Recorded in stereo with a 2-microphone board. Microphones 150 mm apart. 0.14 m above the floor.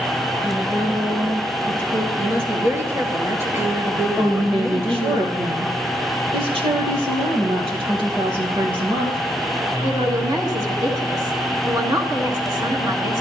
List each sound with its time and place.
0.4 s a woman speaking: 55° right (ahead or behind), 3 m; by 2.1 s 65° right (ahead or behind), 4 m
2.2 s a woman speaking: 15° right (ahead or behind), 2 m
4.2 s a woman speaking: 35° right (ahead or behind), 3 m
9.8 s a man speaking: 25° right (ahead or behind), 1.9 m